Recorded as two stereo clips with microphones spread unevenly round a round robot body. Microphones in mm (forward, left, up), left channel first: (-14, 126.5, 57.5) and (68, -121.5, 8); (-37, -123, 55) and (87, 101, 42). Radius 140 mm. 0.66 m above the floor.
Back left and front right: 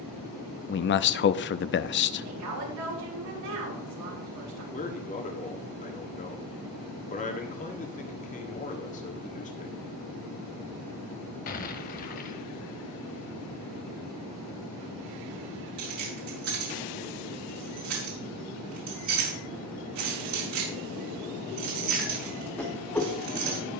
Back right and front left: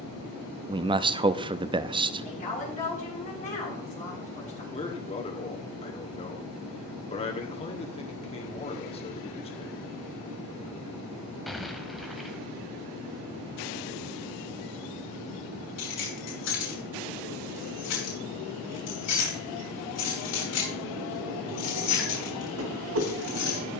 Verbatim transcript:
We must hope for the best. Where he got it all, I don't know. But I am inclined to think it came more or less out of the newspaper.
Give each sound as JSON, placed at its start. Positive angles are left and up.
{"t": 0.7, "sound": "a man speaking", "azimuth_deg": 105, "distance_m": 0.5}
{"t": 2.2, "sound": "a woman speaking", "azimuth_deg": -55, "distance_m": 6.5}
{"t": 4.7, "sound": "a man speaking", "azimuth_deg": 175, "distance_m": 1.6}
{"t": 11.5, "sound": "an explosion", "azimuth_deg": 155, "distance_m": 0.6}
{"t": 15.8, "sound": "keys jangling", "azimuth_deg": -95, "distance_m": 5.5}
{"t": 22.6, "sound": "a whoosh", "azimuth_deg": 25, "distance_m": 1.6}